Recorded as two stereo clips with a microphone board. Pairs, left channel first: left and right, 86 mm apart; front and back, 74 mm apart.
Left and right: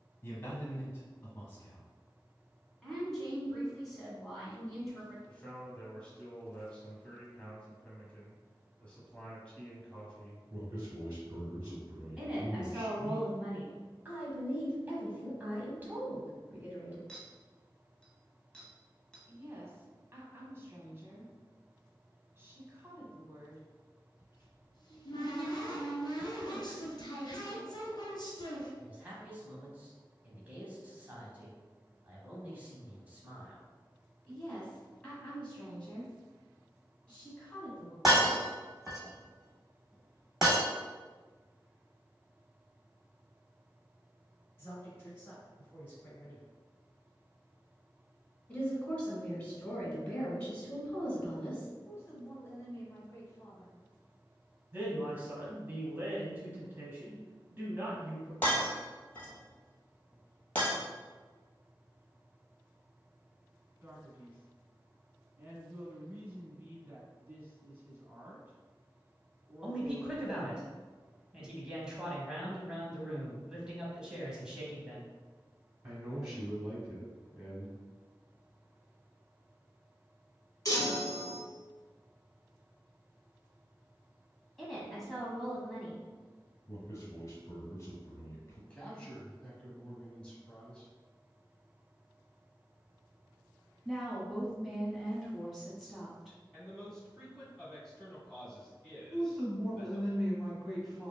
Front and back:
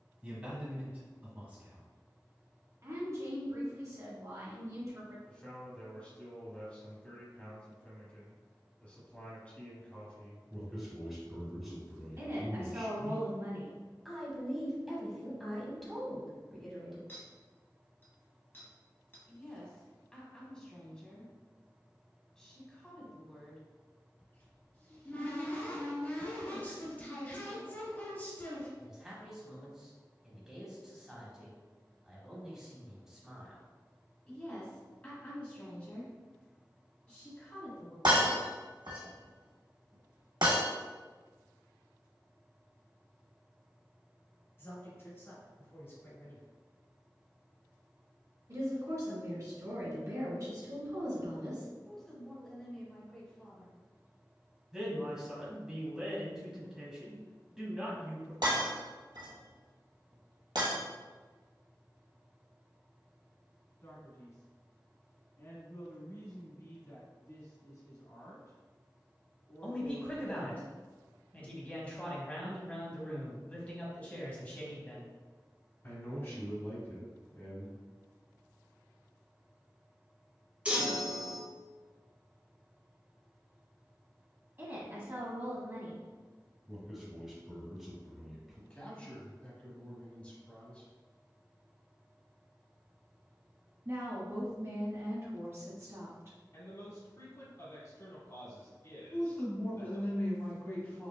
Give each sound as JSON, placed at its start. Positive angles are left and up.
{"t": 0.2, "sound": "a man speaking", "azimuth_deg": 125, "distance_m": 1.5}
{"t": 2.8, "sound": "a woman speaking", "azimuth_deg": 175, "distance_m": 1.8}
{"t": 5.3, "sound": "a man speaking", "azimuth_deg": 35, "distance_m": 1.2}
{"t": 10.5, "sound": "a man speaking", "azimuth_deg": -105, "distance_m": 1.2}
{"t": 12.2, "sound": "a woman speaking", "azimuth_deg": -165, "distance_m": 1.6}
{"t": 14.1, "sound": "a woman speaking", "azimuth_deg": -90, "distance_m": 1.1}
{"t": 17.1, "sound": "a clink", "azimuth_deg": 20, "distance_m": 0.9}
{"t": 19.3, "sound": "a woman speaking", "azimuth_deg": -70, "distance_m": 1.1}
{"t": 24.2, "sound": "a cupboard door", "azimuth_deg": 60, "distance_m": 1.2}
{"t": 28.8, "sound": "a man speaking", "azimuth_deg": -110, "distance_m": 1.0}
{"t": 34.3, "sound": "a woman speaking", "azimuth_deg": 35, "distance_m": 1.2}
{"t": 38.0, "sound": "breaking glass", "azimuth_deg": -175, "distance_m": 1.9}
{"t": 44.6, "sound": "a man speaking", "azimuth_deg": 35, "distance_m": 1.7}
{"t": 48.5, "sound": "a woman speaking", "azimuth_deg": 160, "distance_m": 1.7}
{"t": 51.9, "sound": "a woman speaking", "azimuth_deg": 80, "distance_m": 1.2}
{"t": 54.7, "sound": "a man speaking", "azimuth_deg": -110, "distance_m": 1.7}
{"t": 58.4, "sound": "breaking glass", "azimuth_deg": 160, "distance_m": 1.6}
{"t": 63.8, "sound": "a man speaking", "azimuth_deg": -30, "distance_m": 1.6}
{"t": 69.6, "sound": "a man speaking", "azimuth_deg": -25, "distance_m": 1.0}
{"t": 75.8, "sound": "a man speaking", "azimuth_deg": -15, "distance_m": 1.8}
{"t": 80.7, "sound": "a chime", "azimuth_deg": 110, "distance_m": 0.9}
{"t": 84.6, "sound": "a woman speaking", "azimuth_deg": 175, "distance_m": 1.6}
{"t": 86.7, "sound": "a man speaking", "azimuth_deg": 95, "distance_m": 1.3}
{"t": 88.7, "sound": "a man speaking", "azimuth_deg": 45, "distance_m": 1.2}
{"t": 93.8, "sound": "a woman speaking", "azimuth_deg": 180, "distance_m": 1.2}
{"t": 96.5, "sound": "a man speaking", "azimuth_deg": 10, "distance_m": 1.8}
{"t": 99.1, "sound": "a woman speaking", "azimuth_deg": 0, "distance_m": 1.4}